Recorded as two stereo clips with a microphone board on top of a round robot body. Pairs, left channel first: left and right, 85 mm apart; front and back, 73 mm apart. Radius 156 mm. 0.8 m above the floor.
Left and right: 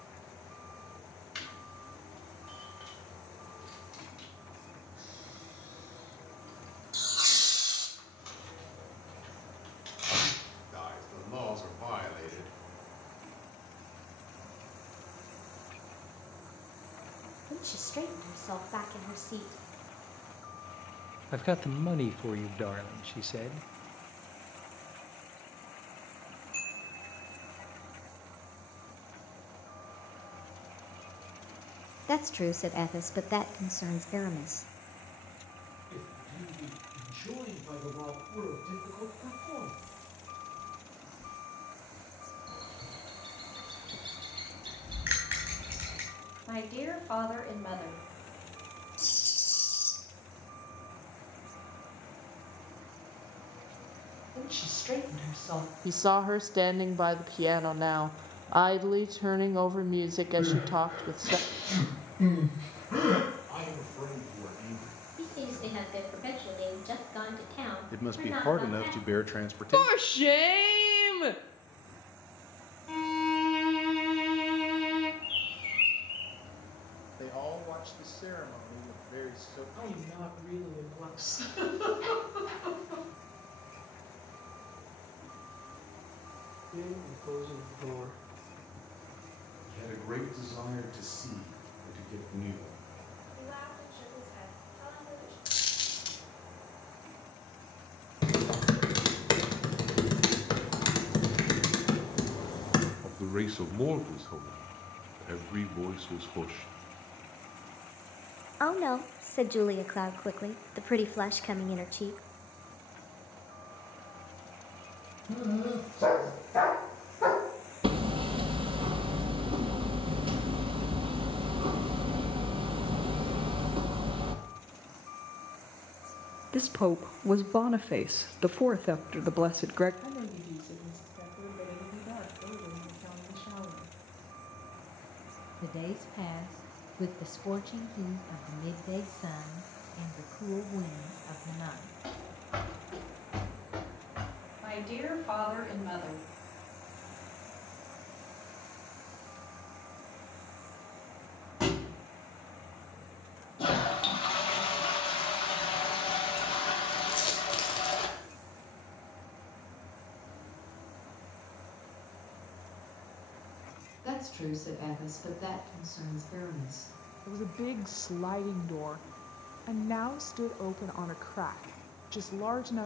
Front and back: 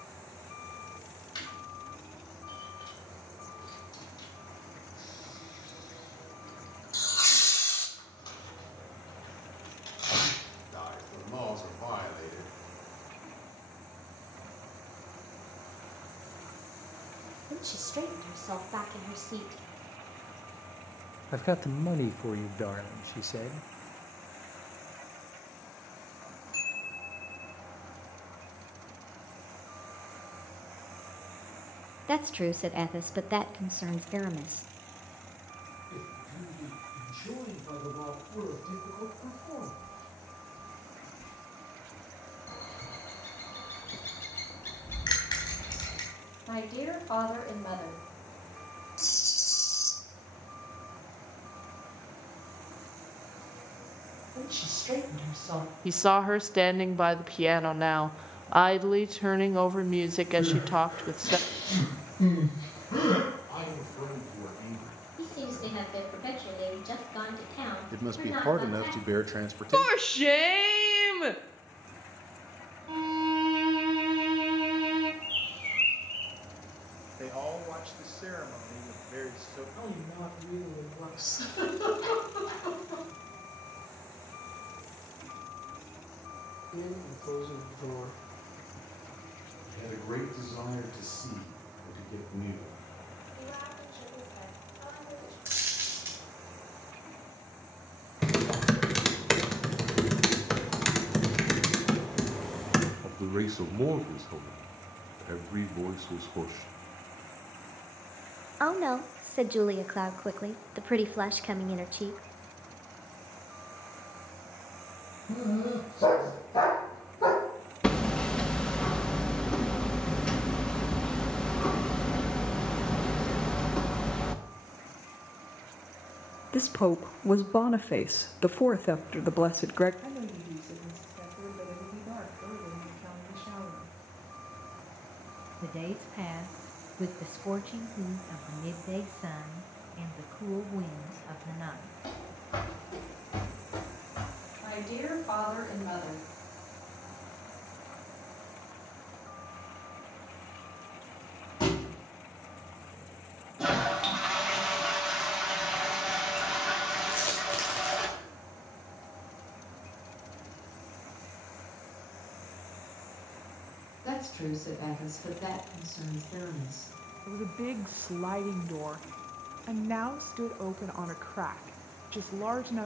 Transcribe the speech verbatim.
The laws are violated. Then she straightened herself back in her seat. I've got the money for you, darling, she said. That's true, said Athos, but that concerns Aramis. If beauty enjoined by the law were of difficult performance. My dear father and mother, then she straightened herself. He saw her standing by the piano now, idly turning over music as she talked with Steph. I'm afraid you are angry. He seems to have been perpetually just gone to town. It must be hard enough to bear transportation. For shame! They all watched the ceremony with very so. I'm not really gross. And closing the door. He had a great desire to see and to get near. He laughed and shook his head. How unbelievable. Of the race of mortals, however, every voice was hushed. Oh no, said Julia Cloud quickly, the pretty flush coming in her cheek. This pope was Boniface, the fourth after the Blessed Greg. I know you do, said Missus Pepper, but it'll be dark early in the county shower. The days passed with the scorching heat of the midday sun and the cool winds of the night. My dear father and mother, That's true, said Athos, but that concerns Aramis. There was a big sliding door, and now stood open on a crack, just large enough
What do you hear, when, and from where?
1.4 s laughter: straight ahead, 4 m; by 7.9 s 55° right, 1.6 m
8.0 s tearing paper: 5° right, 5 m
10.7 s a man speaking: 10° left, 3 m
17.5 s a woman speaking: 150° left, 2.0 m
21.3 s a man speaking: 15° left, 0.7 m
26.5 s a chime: 15° left, 6.5 m
32.1 s a woman speaking: 125° left, 0.8 m
35.9 s a man speaking: 15° left, 6 m
39.8 s footsteps: 25° right, 1.5 m; by 43.4 s 110° left, 1.8 m
42.5 s a bird: 55° right, 1.2 m
45.1 s a bell: 20° right, 3.5 m
46.5 s a woman speaking: 25° left, 2.5 m
49.0 s a rattle: 30° left, 1.4 m
54.4 s a woman speaking: 165° left, 3 m
55.9 s a woman speaking: 100° right, 0.7 m
60.4 s crying: 10° left, 6 m
63.5 s a man speaking: 20° left, 5 m
65.2 s a woman speaking: 20° left, 2.5 m
67.9 s a man speaking: 150° left, 0.8 m
69.7 s a shout: 85° left, 0.5 m
72.9 s a violin: straight behind, 1.0 m
75.2 s a bird: 65° left, 2 m
77.2 s a man speaking: 105° left, 1.9 m
79.8 s a woman speaking: straight ahead, 5 m
81.2 s a giggle: 10° left, 5.5 m
86.7 s a drawer: 20° right, 0.8 m
89.7 s a man speaking: 5° right, 3.5 m
93.3 s a woman speaking: 20° left, 5 m
95.5 s a dropped coin: 120° left, 0.5 m
98.2 s typing on a keyboard: 85° left, 1.6 m
103.0 s a man speaking: 165° right, 0.9 m
108.6 s a woman speaking: 135° left, 0.8 m
115.3 s a dog barking: 20° left, 4.5 m
117.8 s hammering: 80° right, 0.9 m
126.5 s a woman speaking: 35° right, 0.6 m
130.0 s a woman speaking: 125° left, 1.4 m
135.6 s a woman speaking: 115° left, 0.9 m
142.0 s running footsteps: 5° left, 3.5 m; by 144.4 s 15° right, 4 m
144.6 s a woman speaking: 5° left, 6.5 m
151.6 s a thud: 5° right, 3 m
153.6 s a toilet flushing: 100° left, 1.6 m
157.1 s a dropped coin: 65° left, 1.2 m
164.0 s a woman speaking: 35° left, 4.5 m
167.3 s a woman speaking: 120° left, 0.7 m